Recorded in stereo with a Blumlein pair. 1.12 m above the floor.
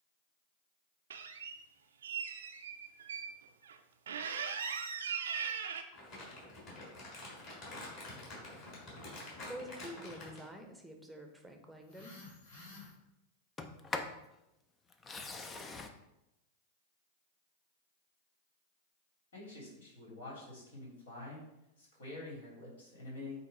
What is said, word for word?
There was a twinkle in his eye as he observed Frank Langdon. Anxiously, she would watch the scheming fly, squaring her lips and emitting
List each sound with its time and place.
1.1 s a squeak: 65° right, 0.6 m
5.9 s crumpling: 40° left, 3.5 m
9.5 s a woman speaking: 5° right, 1.0 m
11.8 s a phone buzzing: 60° left, 3 m
13.6 s a sliding door: 20° left, 0.6 m
19.3 s a man speaking: 65° left, 3 m